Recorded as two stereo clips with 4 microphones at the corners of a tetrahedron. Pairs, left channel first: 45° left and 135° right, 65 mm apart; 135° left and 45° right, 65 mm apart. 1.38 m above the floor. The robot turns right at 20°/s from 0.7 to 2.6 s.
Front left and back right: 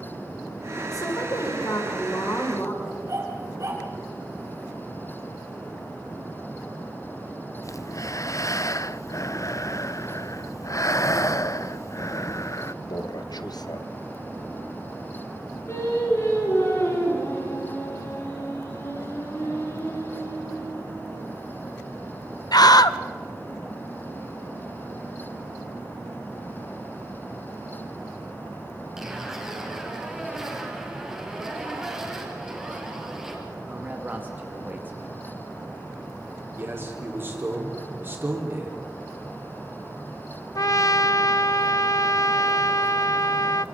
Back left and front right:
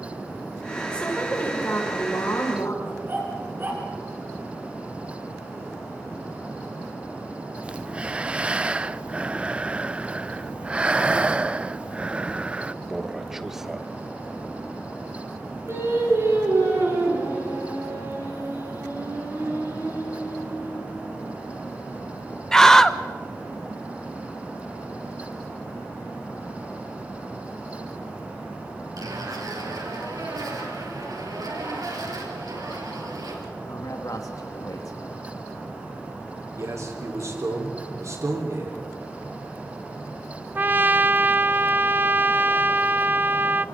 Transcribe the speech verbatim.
So we're going to walk a long walk. Yes, he was stoned, stoned dead.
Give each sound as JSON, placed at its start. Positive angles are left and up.
{"t": 0.9, "sound": "a woman speaking", "azimuth_deg": 60, "distance_m": 7.0}
{"t": 2.8, "sound": "a dog barking", "azimuth_deg": -100, "distance_m": 6.5}
{"t": 7.6, "sound": "breathing", "azimuth_deg": 25, "distance_m": 0.5}
{"t": 12.8, "sound": "a man speaking", "azimuth_deg": 40, "distance_m": 1.4}
{"t": 15.7, "sound": "singing", "azimuth_deg": 0, "distance_m": 9.5}
{"t": 22.5, "sound": "a scream", "azimuth_deg": 55, "distance_m": 1.2}
{"t": 29.0, "sound": "a zipper", "azimuth_deg": -55, "distance_m": 5.0}
{"t": 33.7, "sound": "a man speaking", "azimuth_deg": 165, "distance_m": 2.5}
{"t": 36.6, "sound": "a man speaking", "azimuth_deg": -80, "distance_m": 5.0}
{"t": 40.5, "sound": "a trumpet", "azimuth_deg": 15, "distance_m": 0.6}